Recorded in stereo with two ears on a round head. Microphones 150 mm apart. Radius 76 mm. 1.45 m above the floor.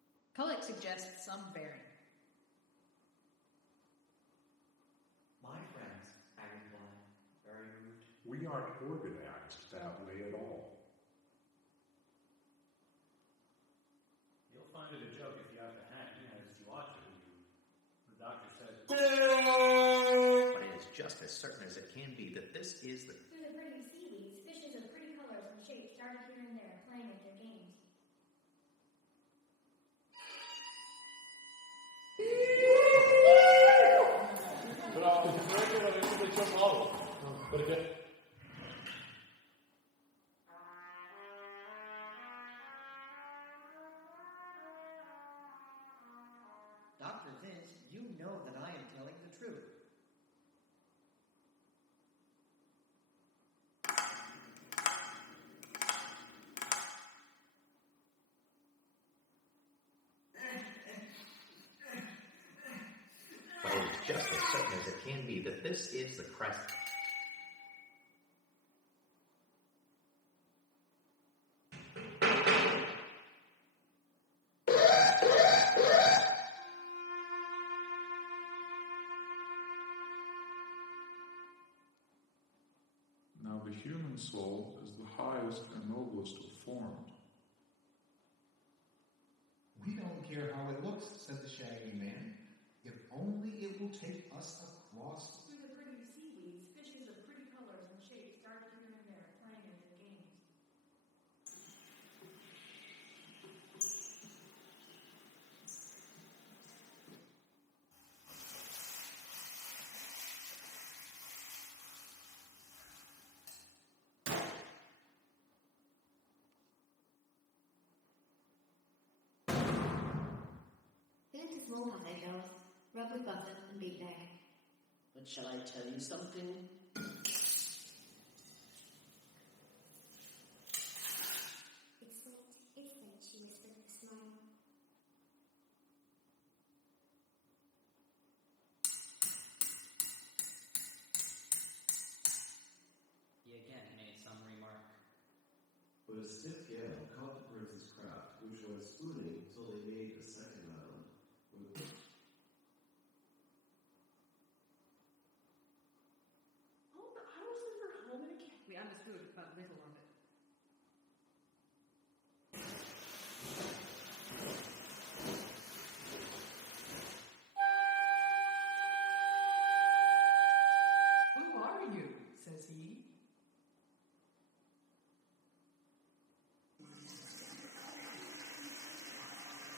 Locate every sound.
0.3 s a woman speaking: 55° left (ahead or behind), 0.8 m
5.4 s a man speaking: 40° left (ahead or behind), 2 m
8.2 s a man speaking: 15° left (ahead or behind), 1.2 m
14.5 s a man speaking: 15° right (ahead or behind), 3 m
18.9 s a shout: 35° right (ahead or behind), 1.3 m
20.5 s a man speaking: 60° left (ahead or behind), 0.7 m
23.3 s a woman speaking: 45° left (ahead or behind), 3 m
30.1 s a violin: 60° right (ahead or behind), 2 m
32.2 s a shout: 30° right (ahead or behind), 0.5 m
38.3 s a drawer: 25° right (ahead or behind), 3 m
40.5 s a trumpet: 30° left (ahead or behind), 2 m
47.0 s a man speaking: 55° right (ahead or behind), 1.0 m
53.8 s tapping: 50° left (ahead or behind), 0.6 m
60.3 s crying: 50° left (ahead or behind), 3 m
63.6 s a man speaking: 5° right (ahead or behind), 0.8 m
66.7 s a bell: 65° right (ahead or behind), 0.9 m
71.7 s hammering: 65° right (ahead or behind), 0.8 m
74.7 s an alarm: 55° left (ahead or behind), 0.6 m
76.6 s a violin: 40° left (ahead or behind), 3 m
83.3 s a man speaking: 80° left, 0.9 m
89.8 s a man speaking: 25° right (ahead or behind), 1.2 m
95.5 s a woman speaking: 55° right (ahead or behind), 2.5 m
101.5 s a bird: 75° left (ahead or behind), 1.0 m
107.9 s crumpling: 20° left (ahead or behind), 2 m
114.3 s a gunshot: 75° right (ahead or behind), 0.7 m
119.5 s an explosion: 5° left (ahead or behind), 1.3 m
121.3 s a woman speaking: 45° right (ahead or behind), 1.4 m
125.1 s a woman speaking: centre (ahead or behind), 2 m
127.0 s chewing: 70° right (ahead or behind), 2 m
132.0 s a woman speaking: 55° right (ahead or behind), 1.6 m
138.8 s hammering: 30° left (ahead or behind), 0.8 m
143.4 s a man speaking: 75° right (ahead or behind), 1.1 m
146.1 s a man speaking: 35° left (ahead or behind), 2.5 m
151.8 s a snare drum: 55° right (ahead or behind), 1.8 m
156.9 s a woman speaking: 5° right (ahead or behind), 2 m
158.7 s a woman speaking: 45° right (ahead or behind), 1.0 m
162.5 s footsteps: 15° right (ahead or behind), 1.7 m; by 167.2 s 35° left (ahead or behind), 3 m
167.6 s a flute: 30° right (ahead or behind), 0.8 m
171.3 s a woman speaking: 70° left (ahead or behind), 1.1 m
176.8 s a toilet flushing: 15° right (ahead or behind), 0.5 m